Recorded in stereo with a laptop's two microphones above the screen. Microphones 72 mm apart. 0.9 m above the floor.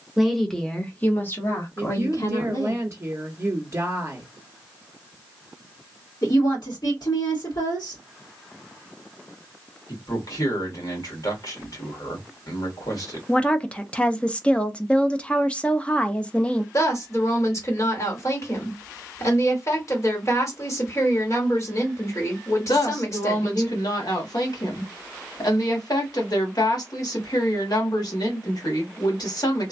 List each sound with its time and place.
0.2 s a woman speaking: 5° right (ahead or behind), 1.3 m; by 2.8 s 55° left (ahead or behind), 2 m
1.8 s a woman speaking: 35° right (ahead or behind), 1.4 m
6.2 s a woman speaking: 60° left (ahead or behind), 1.9 m
9.9 s a man speaking: 60° left (ahead or behind), 1.9 m
13.3 s a woman speaking: 15° left (ahead or behind), 0.5 m
16.7 s a woman speaking: 45° left (ahead or behind), 2 m
22.7 s a woman speaking: 65° left (ahead or behind), 1.6 m